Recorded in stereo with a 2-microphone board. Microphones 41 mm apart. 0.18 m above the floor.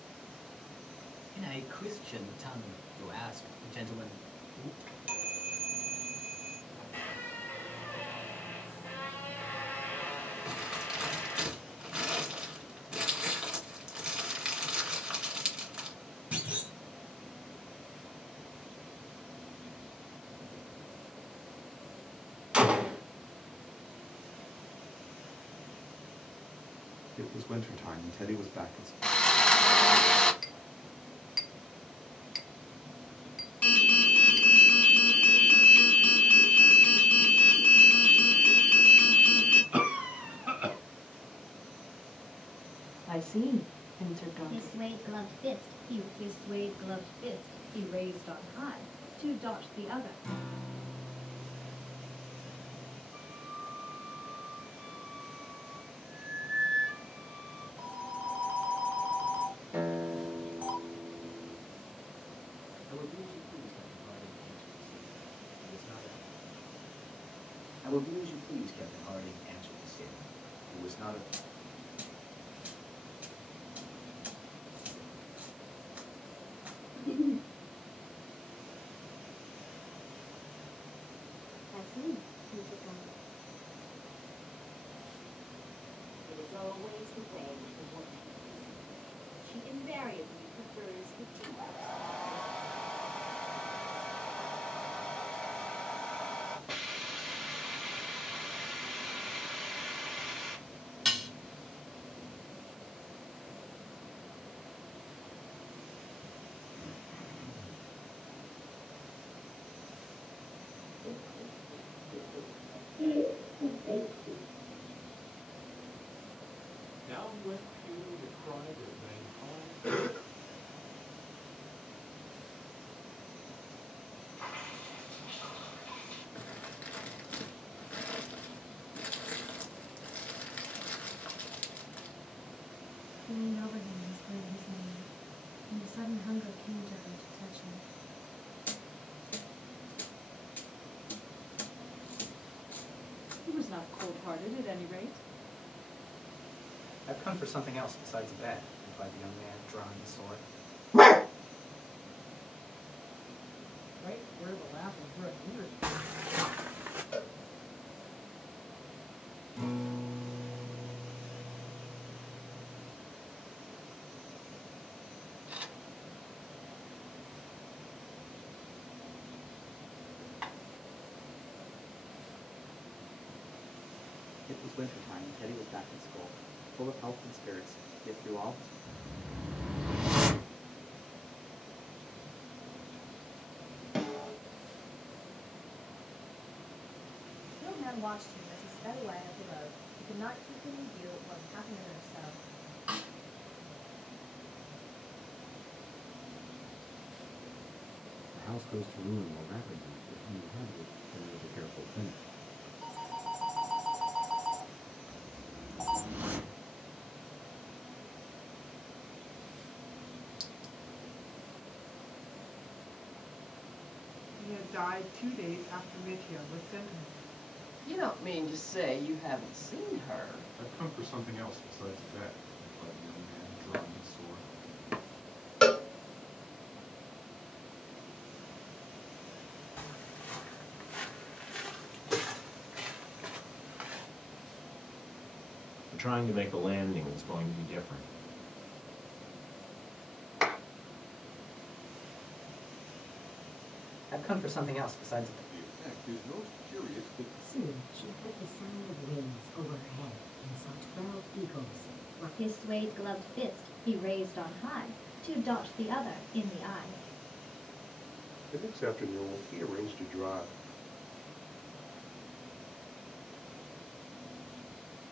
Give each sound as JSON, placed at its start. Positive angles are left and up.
{"t": 1.4, "sound": "a man speaking", "side_deg": -20, "distance_m": 1.2}
{"t": 4.8, "sound": "a chime", "side_deg": -40, "distance_m": 0.8}
{"t": 6.7, "sound": "a squeak", "side_deg": 60, "distance_m": 1.1}
{"t": 10.4, "sound": "crumpling", "side_deg": -20, "distance_m": 1.5}
{"t": 16.3, "sound": "a clunk", "side_deg": -35, "distance_m": 2.0}
{"t": 22.5, "sound": "a gunshot", "side_deg": -25, "distance_m": 0.6}
{"t": 27.2, "sound": "a man speaking", "side_deg": -20, "distance_m": 1.0}
{"t": 29.0, "sound": "sawing", "side_deg": 25, "distance_m": 0.6}
{"t": 30.4, "sound": "a clink", "side_deg": -10, "distance_m": 0.8}
{"t": 33.6, "sound": "an alarm", "side_deg": 40, "distance_m": 1.1}
{"t": 39.7, "sound": "a cough", "side_deg": -40, "distance_m": 2.0}
{"t": 43.1, "sound": "a woman speaking", "side_deg": 20, "distance_m": 1.0}
{"t": 44.5, "sound": "a woman speaking", "side_deg": -25, "distance_m": 1.2}
{"t": 46.2, "sound": "a woman speaking", "side_deg": -30, "distance_m": 2.0}
{"t": 50.2, "sound": "a guitar", "side_deg": 25, "distance_m": 1.0}
{"t": 53.1, "sound": "a flute", "side_deg": -25, "distance_m": 2.0}
{"t": 57.8, "sound": "a phone ringing", "side_deg": -45, "distance_m": 1.8}
{"t": 59.7, "sound": "a guitar", "side_deg": -70, "distance_m": 1.2}
{"t": 62.9, "sound": "a man speaking", "side_deg": 40, "distance_m": 1.7}
{"t": 67.8, "sound": "a man speaking", "side_deg": 20, "distance_m": 1.4}
{"t": 71.3, "sound": "a dropped coin", "side_deg": -40, "distance_m": 0.9}
{"t": 77.0, "sound": "a giggle", "side_deg": 50, "distance_m": 0.7}
{"t": 81.7, "sound": "a woman speaking", "side_deg": 40, "distance_m": 1.4}
{"t": 86.3, "sound": "a woman speaking", "side_deg": -45, "distance_m": 1.4}
{"t": 91.4, "sound": "a hair dryer", "side_deg": 25, "distance_m": 1.0}
{"t": 96.7, "sound": "a hiss", "side_deg": 0, "distance_m": 1.1}
{"t": 101.0, "sound": "dishes clattering", "side_deg": 0, "distance_m": 0.8}
{"t": 106.8, "sound": "throat clearing", "side_deg": 20, "distance_m": 1.5}
{"t": 111.0, "sound": "laughter", "side_deg": -15, "distance_m": 1.0}
{"t": 117.1, "sound": "a man speaking", "side_deg": -45, "distance_m": 1.6}
{"t": 119.8, "sound": "a cough", "side_deg": 40, "distance_m": 1.6}
{"t": 124.4, "sound": "dripping", "side_deg": 40, "distance_m": 1.7}
{"t": 126.3, "sound": "crumpling", "side_deg": 50, "distance_m": 0.9}
{"t": 133.3, "sound": "a woman speaking", "side_deg": -35, "distance_m": 2.0}
{"t": 138.7, "sound": "a dropped coin", "side_deg": 55, "distance_m": 0.7}
{"t": 143.5, "sound": "a woman speaking", "side_deg": -30, "distance_m": 1.4}
{"t": 147.1, "sound": "a man speaking", "side_deg": 25, "distance_m": 1.3}
{"t": 150.9, "sound": "a dog barking", "side_deg": 10, "distance_m": 0.5}
{"t": 154.0, "sound": "a man speaking", "side_deg": 35, "distance_m": 1.8}
{"t": 155.8, "sound": "footsteps", "side_deg": -50, "distance_m": 1.0}
{"t": 157.1, "sound": "a cowbell", "side_deg": 40, "distance_m": 1.5}
{"t": 159.6, "sound": "a guitar", "side_deg": -5, "distance_m": 0.9}
{"t": 165.5, "sound": "a camera shutter", "side_deg": -40, "distance_m": 1.6}
{"t": 170.4, "sound": "tapping", "side_deg": -15, "distance_m": 1.7}
{"t": 174.5, "sound": "a man speaking", "side_deg": -15, "distance_m": 1.2}
{"t": 178.8, "sound": "a whoosh", "side_deg": -20, "distance_m": 1.0}
{"t": 183.9, "sound": "a snare drum", "side_deg": -5, "distance_m": 1.1}
{"t": 187.6, "sound": "a woman speaking", "side_deg": -15, "distance_m": 1.3}
{"t": 192.9, "sound": "a snare drum", "side_deg": -40, "distance_m": 1.9}
{"t": 198.3, "sound": "a man speaking", "side_deg": -40, "distance_m": 2.0}
{"t": 202.8, "sound": "a phone ringing", "side_deg": -15, "distance_m": 0.9}
{"t": 205.0, "sound": "a whoosh", "side_deg": -55, "distance_m": 1.1}
{"t": 210.4, "sound": "a clink", "side_deg": -20, "distance_m": 1.0}
{"t": 214.4, "sound": "a woman speaking", "side_deg": -20, "distance_m": 1.6}
{"t": 217.9, "sound": "a woman speaking", "side_deg": 20, "distance_m": 1.0}
{"t": 220.6, "sound": "a man speaking", "side_deg": -30, "distance_m": 1.6}
{"t": 223.7, "sound": "chopping", "side_deg": -35, "distance_m": 0.6}
{"t": 225.6, "sound": "a cowbell", "side_deg": 20, "distance_m": 0.6}
{"t": 229.8, "sound": "footsteps", "side_deg": 60, "distance_m": 1.4}
{"t": 235.9, "sound": "a man speaking", "side_deg": -10, "distance_m": 1.2}
{"t": 240.4, "sound": "a clap", "side_deg": -10, "distance_m": 1.5}
{"t": 244.1, "sound": "a man speaking", "side_deg": 25, "distance_m": 1.0}
{"t": 245.5, "sound": "a man speaking", "side_deg": -10, "distance_m": 1.1}
{"t": 247.4, "sound": "a woman speaking", "side_deg": 40, "distance_m": 1.9}
{"t": 252.4, "sound": "a woman speaking", "side_deg": 35, "distance_m": 1.2}
{"t": 258.5, "sound": "a man speaking", "side_deg": 0, "distance_m": 1.3}